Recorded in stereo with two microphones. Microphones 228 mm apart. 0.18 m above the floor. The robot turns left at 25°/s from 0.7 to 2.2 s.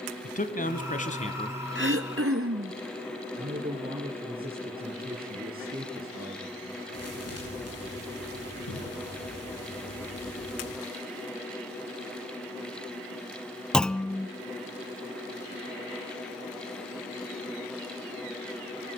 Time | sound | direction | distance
0.2 | a man speaking | 35° left (ahead or behind) | 1.5 m
1.8 | throat clearing | 55° right (ahead or behind) | 1.5 m
3.4 | a man speaking | 40° right (ahead or behind) | 3.5 m
6.9 | a thud | 85° left | 10 m
13.7 | a clunk | 5° left (ahead or behind) | 0.5 m